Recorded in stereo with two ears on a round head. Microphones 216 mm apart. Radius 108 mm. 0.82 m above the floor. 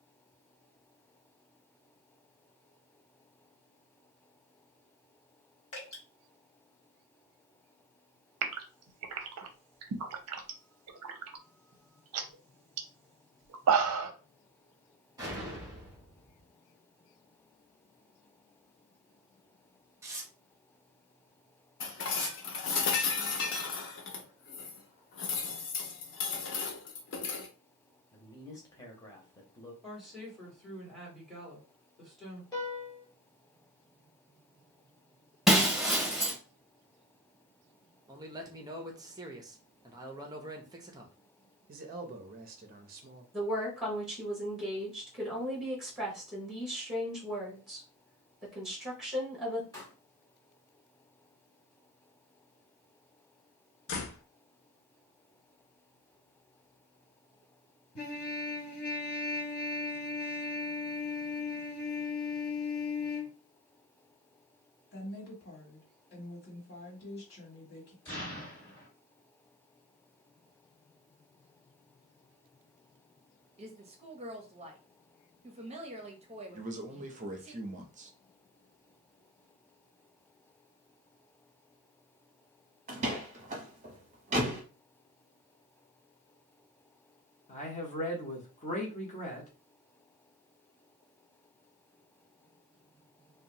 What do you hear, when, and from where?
5.7 s dripping: 25° left (ahead or behind), 1.7 m
8.4 s a gasp: 65° right (ahead or behind), 0.5 m
15.2 s an explosion: 15° right (ahead or behind), 1.2 m
20.0 s tearing paper: 15° right (ahead or behind), 0.7 m
21.8 s dishes clattering: 50° left (ahead or behind), 0.6 m
28.1 s a woman speaking: 15° left (ahead or behind), 0.9 m
29.8 s a woman speaking: centre (ahead or behind), 1.4 m
32.5 s a piano: 15° left (ahead or behind), 1.3 m
35.5 s breaking glass: centre (ahead or behind), 1.2 m
38.1 s a man speaking: 15° right (ahead or behind), 0.6 m
41.7 s a man speaking: 40° right (ahead or behind), 0.5 m
43.3 s a woman speaking: centre (ahead or behind), 1.2 m
49.7 s a pop: 15° left (ahead or behind), 1.5 m
53.9 s a door slam: 60° left (ahead or behind), 0.6 m
58.0 s a trumpet: 60° left (ahead or behind), 1.4 m
64.9 s a woman speaking: 45° left (ahead or behind), 1.6 m
68.0 s an explosion: 25° left (ahead or behind), 1.9 m
73.6 s a woman speaking: 25° right (ahead or behind), 0.7 m
76.5 s a man speaking: 30° right (ahead or behind), 0.6 m
82.9 s a door slam: 30° right (ahead or behind), 0.8 m
87.5 s a man speaking: 30° left (ahead or behind), 0.9 m